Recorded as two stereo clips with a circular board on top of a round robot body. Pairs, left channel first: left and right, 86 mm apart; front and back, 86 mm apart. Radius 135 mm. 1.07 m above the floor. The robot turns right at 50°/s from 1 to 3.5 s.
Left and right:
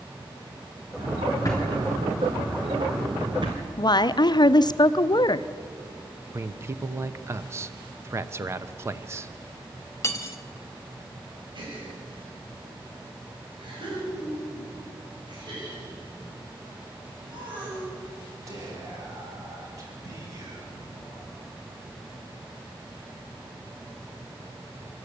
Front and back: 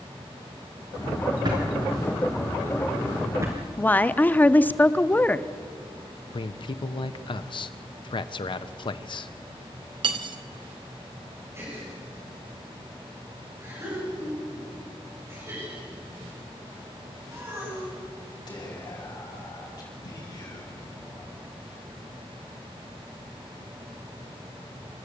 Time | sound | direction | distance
1.4 | a drawer | 140° left | 4 m
3.8 | a woman speaking | 65° left | 0.9 m
6.3 | a man speaking | 30° right | 0.9 m
10.0 | cutlery clinking | 145° left | 0.9 m
11.6 | a gasp | 120° right | 8 m
18.5 | whispering | 40° right | 6.5 m